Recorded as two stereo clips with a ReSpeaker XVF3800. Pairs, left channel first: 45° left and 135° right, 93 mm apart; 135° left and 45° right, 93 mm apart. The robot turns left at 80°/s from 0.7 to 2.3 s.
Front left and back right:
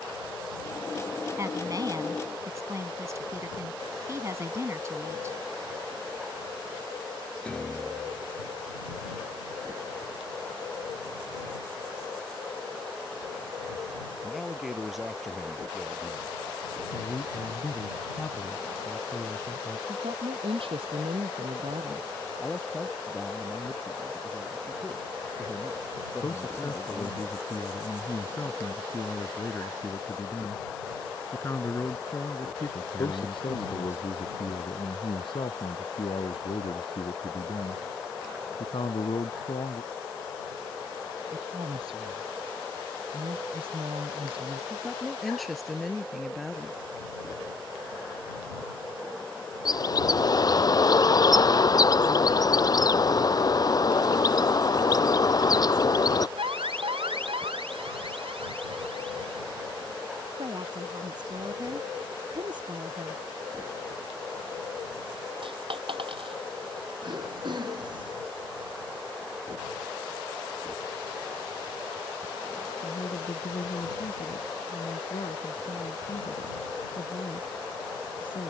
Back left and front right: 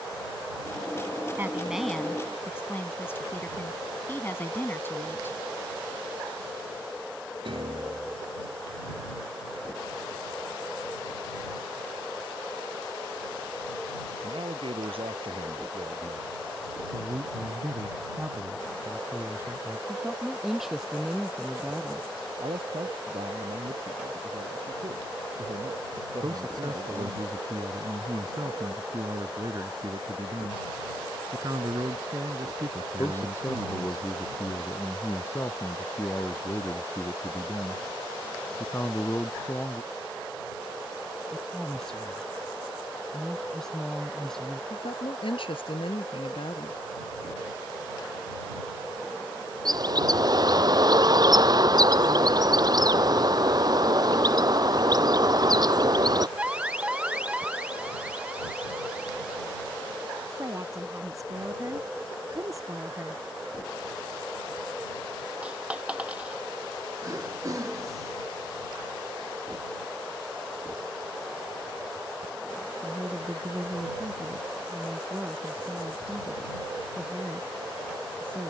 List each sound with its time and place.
1.4 s a woman speaking: 95° right; by 5.4 s 170° right
7.5 s a piano: 30° right
14.2 s a man speaking: 45° right
16.9 s a man speaking: straight ahead
19.9 s a woman speaking: 130° right
22.4 s a man speaking: 35° right
26.2 s a man speaking: 10° right
33.0 s a man speaking: 70° left
41.3 s a woman speaking: 140° right
44.7 s a woman speaking: 135° left
49.6 s a bird: straight ahead
56.4 s an alarm: 120° right
60.4 s a woman speaking: 100° right
65.4 s a dropped coin: 120° right
67.0 s throat clearing: 100° right
72.8 s a woman speaking: 25° left